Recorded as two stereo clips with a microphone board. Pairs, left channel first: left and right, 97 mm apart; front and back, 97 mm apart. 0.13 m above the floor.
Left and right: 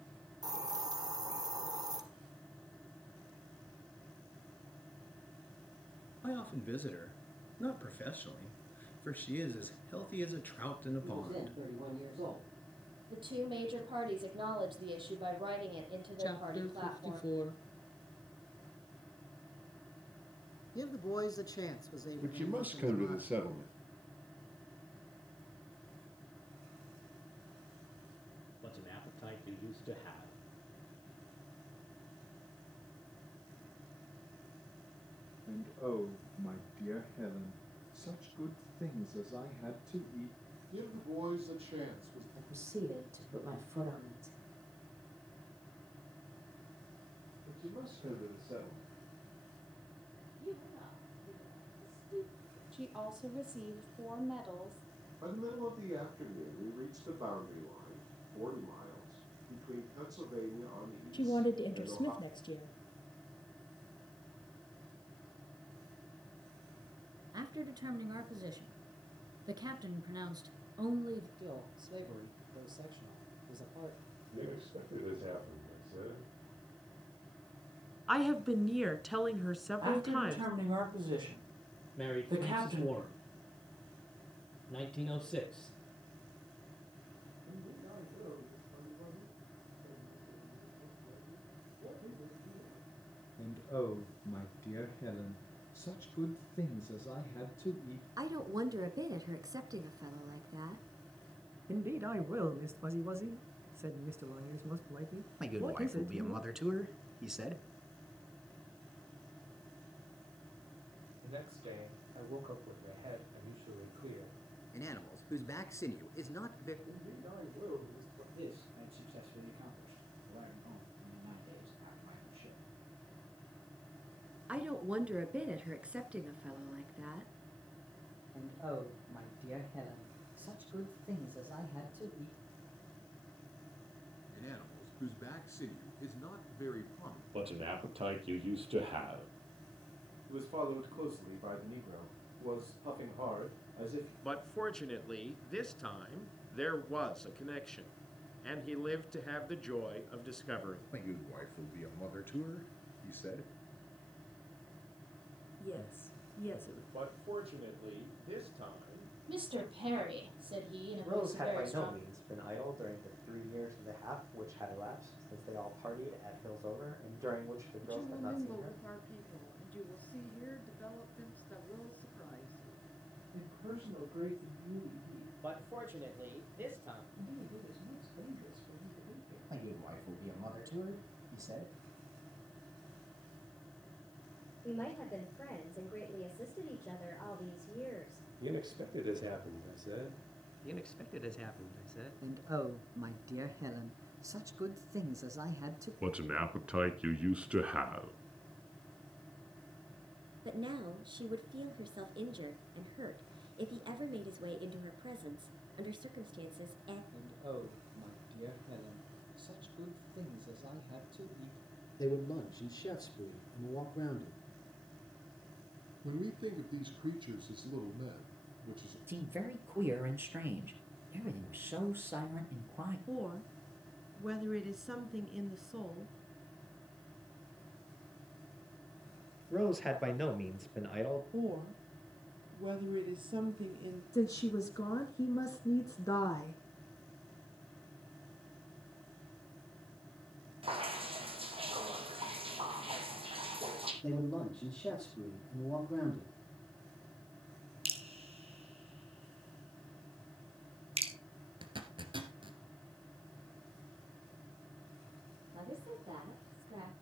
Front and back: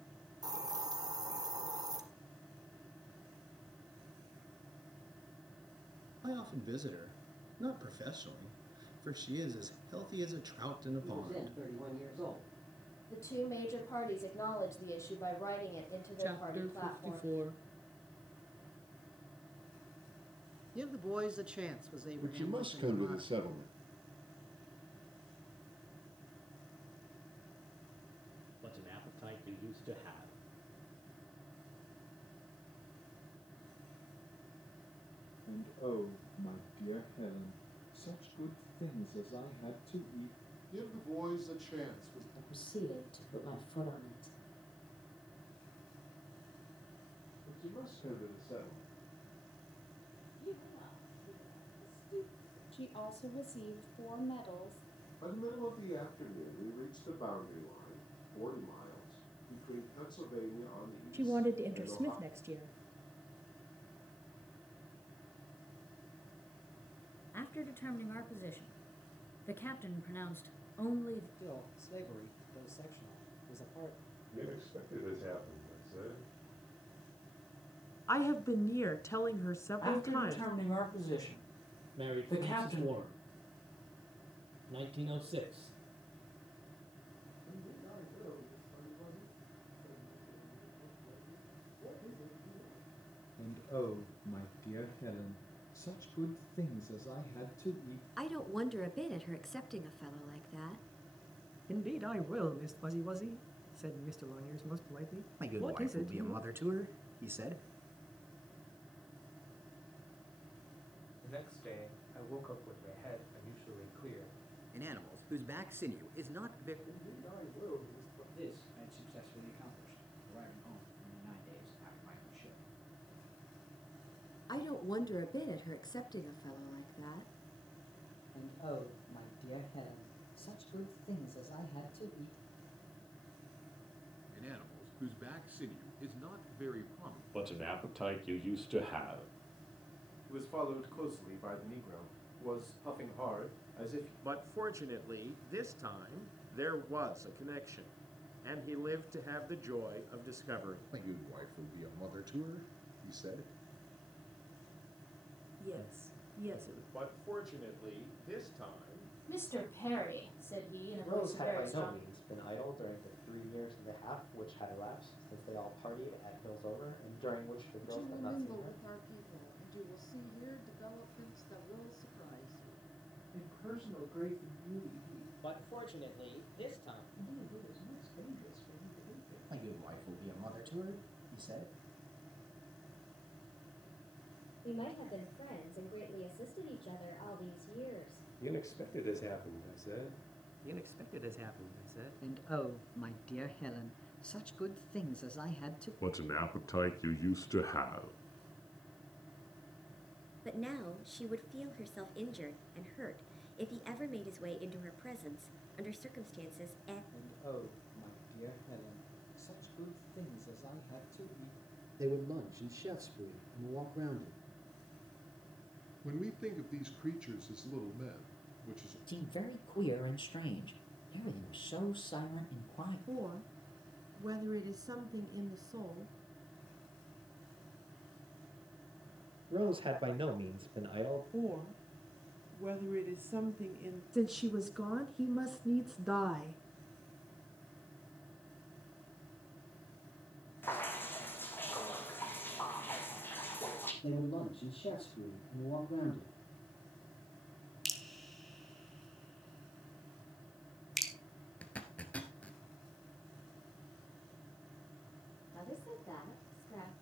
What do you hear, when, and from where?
0.4 s a hiss: 135° right, 1.7 m
6.2 s a man speaking: 155° left, 2 m
11.0 s a man speaking: 105° right, 8 m
13.1 s a woman speaking: 60° right, 5 m
16.2 s a woman speaking: 120° left, 1.7 m
20.8 s a man speaking: 105° left, 1.4 m
22.2 s a man speaking: 160° right, 3 m
28.6 s a man speaking: 135° left, 2.0 m
35.5 s a man speaking: 10° right, 6 m
40.7 s a man speaking: 90° right, 7 m
42.4 s a woman speaking: 30° right, 5 m
47.5 s a man speaking: 50° right, 5 m
50.4 s a woman speaking: 35° right, 6.5 m
52.7 s a woman speaking: 5° right, 3.5 m
55.2 s a man speaking: 40° right, 7 m
61.1 s a woman speaking: 120° left, 2 m
67.3 s a man speaking: 60° right, 1.6 m
71.4 s a man speaking: 60° right, 2.5 m
74.3 s a man speaking: 120° right, 7 m
78.1 s a woman speaking: straight ahead, 1.2 m
79.8 s a man speaking: 55° right, 8 m
82.0 s a man speaking: 170° left, 3 m
87.5 s a man speaking: 70° right, 6.5 m
93.4 s a man speaking: 40° left, 2.5 m
98.2 s a woman speaking: 85° right, 1.3 m
101.7 s a man speaking: 100° right, 1.1 m
105.4 s a man speaking: 170° right, 1.3 m
111.2 s a man speaking: 80° right, 9 m
114.7 s a man speaking: 130° left, 1.3 m
116.8 s a man speaking: 60° right, 8 m
118.3 s a man speaking: 90° right, 7.5 m
124.5 s a woman speaking: 15° right, 1.4 m
128.3 s a man speaking: 15° right, 6 m
134.3 s a man speaking: 120° left, 1.8 m
137.3 s a man speaking: 95° right, 3.5 m
140.3 s a man speaking: 90° right, 7.5 m
144.2 s a man speaking: 170° left, 1.1 m
150.9 s a man speaking: 150° left, 2.5 m
155.6 s a woman speaking: 140° left, 1.8 m
156.9 s a man speaking: 95° right, 4.5 m
159.3 s a woman speaking: 65° right, 6 m
161.0 s a man speaking: 30° right, 5 m
167.8 s a woman speaking: 25° left, 2.0 m
173.3 s a woman speaking: 95° right, 6 m
175.4 s a man speaking: 25° right, 3.5 m
177.1 s a woman speaking: 50° right, 8 m
179.5 s a man speaking: 140° right, 5 m
184.6 s a woman speaking: 15° left, 5 m
188.4 s a man speaking: 55° right, 3 m
190.6 s a man speaking: 155° left, 1.1 m
192.2 s a man speaking: 70° right, 1.2 m
196.0 s a man speaking: 20° right, 1.4 m
200.4 s a woman speaking: 90° right, 1.7 m
207.1 s a man speaking: 55° right, 3.5 m
212.0 s a man speaking: 135° left, 3 m
216.0 s a man speaking: 100° right, 2 m
219.1 s a man speaking: 25° right, 3 m
223.1 s a woman speaking: 175° right, 1.7 m
229.5 s a man speaking: straight behind, 2.5 m
231.3 s a woman speaking: 115° right, 2.5 m
234.1 s a woman speaking: 100° left, 1.3 m
240.6 s dripping: 70° right, 1.9 m
244.0 s a man speaking: 10° left, 5 m
247.8 s dripping: 90° right, 1.4 m
251.6 s a zipper: 75° right, 1.6 m
255.5 s a woman speaking: 65° right, 9 m